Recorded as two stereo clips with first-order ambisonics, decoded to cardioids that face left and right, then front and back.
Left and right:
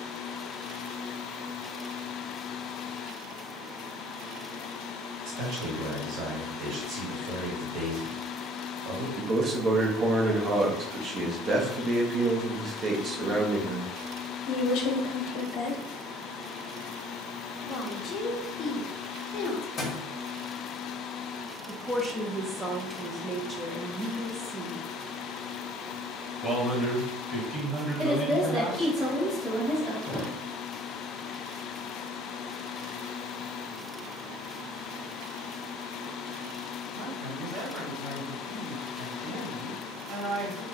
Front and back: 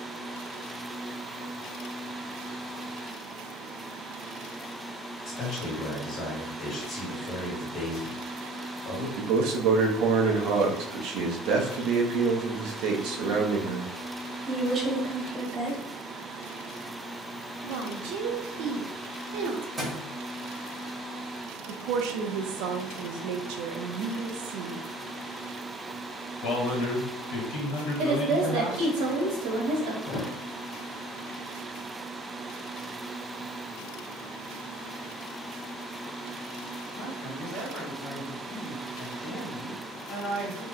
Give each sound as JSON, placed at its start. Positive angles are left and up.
{"t": 5.2, "sound": "a man speaking", "azimuth_deg": -55, "distance_m": 1.5}
{"t": 9.2, "sound": "a man speaking", "azimuth_deg": -150, "distance_m": 0.6}
{"t": 14.5, "sound": "a woman speaking", "azimuth_deg": 120, "distance_m": 0.7}
{"t": 17.6, "sound": "a woman speaking", "azimuth_deg": 150, "distance_m": 0.7}
{"t": 19.8, "sound": "a thud", "azimuth_deg": 120, "distance_m": 1.1}
{"t": 21.7, "sound": "a woman speaking", "azimuth_deg": -170, "distance_m": 0.5}
{"t": 26.4, "sound": "a man speaking", "azimuth_deg": -5, "distance_m": 1.3}
{"t": 28.0, "sound": "a woman speaking", "azimuth_deg": -170, "distance_m": 1.2}
{"t": 30.1, "sound": "a thud", "azimuth_deg": 5, "distance_m": 1.0}
{"t": 37.0, "sound": "a man speaking", "azimuth_deg": -55, "distance_m": 1.6}